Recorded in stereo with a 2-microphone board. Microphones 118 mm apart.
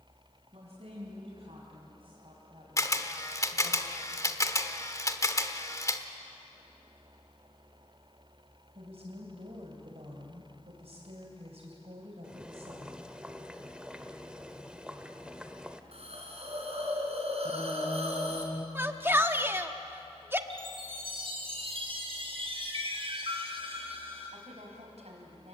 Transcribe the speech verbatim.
Once they knew to conquer, they stopped that way. There was no door at the bottom, but the staircase was boarded up to the side. We'll kill you! Get- Occidental Hotel.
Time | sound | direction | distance
0.5 | a woman speaking | 70° right (ahead or behind) | 4 m
2.8 | a camera shutter | 30° left (ahead or behind) | 1.2 m
8.8 | a woman speaking | 65° right (ahead or behind) | 3 m
12.2 | boiling | 10° right (ahead or behind) | 1.1 m
15.9 | a hiss | 65° right (ahead or behind) | 4 m
17.4 | singing | 20° left (ahead or behind) | 1.2 m
18.8 | a shout | 20° right (ahead or behind) | 1.2 m
20.5 | a chime | 55° right (ahead or behind) | 6.5 m
24.3 | a woman speaking | 75° right (ahead or behind) | 4.5 m